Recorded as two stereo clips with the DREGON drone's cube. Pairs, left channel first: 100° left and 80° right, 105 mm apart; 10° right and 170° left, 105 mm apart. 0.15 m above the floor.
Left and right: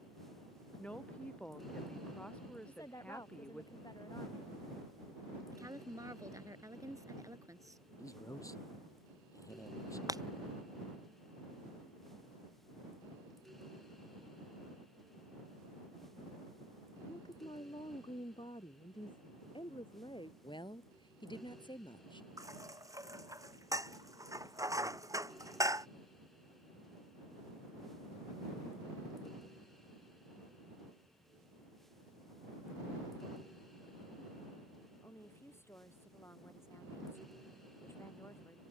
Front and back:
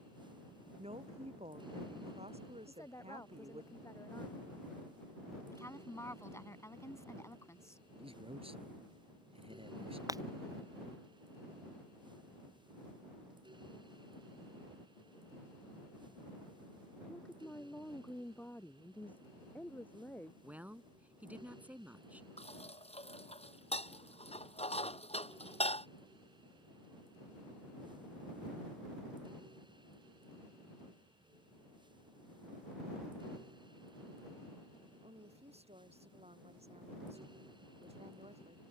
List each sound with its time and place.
0.8 s a woman speaking: straight behind
2.7 s a woman speaking: 50° left
5.5 s a woman speaking: 55° right
8.0 s a man speaking: 155° left
10.1 s breaking glass: 135° right
17.1 s a woman speaking: 65° left
20.4 s a woman speaking: 100° left
22.4 s dishes clattering: 20° right
35.0 s a woman speaking: 165° left